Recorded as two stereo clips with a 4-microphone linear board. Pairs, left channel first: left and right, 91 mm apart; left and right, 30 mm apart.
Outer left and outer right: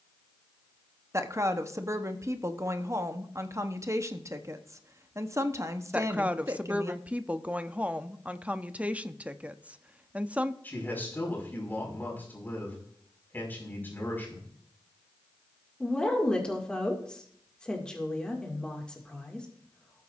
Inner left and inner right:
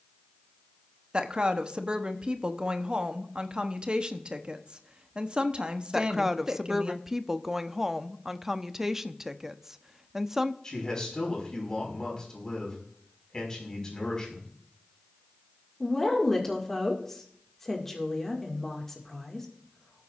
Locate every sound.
1.1 s a woman speaking: 35° right (ahead or behind), 0.9 m
5.9 s a woman speaking: 15° right (ahead or behind), 0.6 m
10.6 s a man speaking: 20° left (ahead or behind), 5.5 m
15.8 s a woman speaking: 10° left (ahead or behind), 2 m